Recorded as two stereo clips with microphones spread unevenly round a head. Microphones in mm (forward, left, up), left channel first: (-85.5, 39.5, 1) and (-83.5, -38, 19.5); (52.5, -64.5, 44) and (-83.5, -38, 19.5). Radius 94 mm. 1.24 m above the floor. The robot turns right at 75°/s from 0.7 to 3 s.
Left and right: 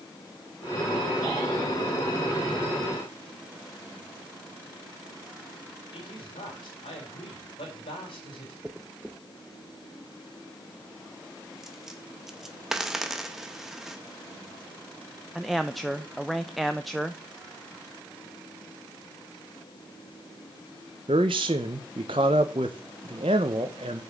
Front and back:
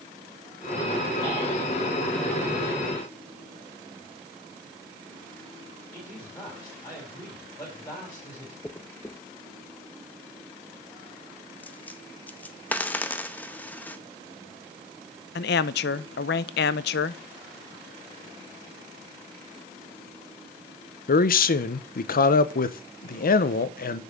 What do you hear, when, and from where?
5.9 s a man speaking: 65° left, 4.5 m
8.6 s a dropped coin: 45° right, 0.5 m
15.3 s a man speaking: straight ahead, 0.5 m
21.1 s a man speaking: 30° right, 0.8 m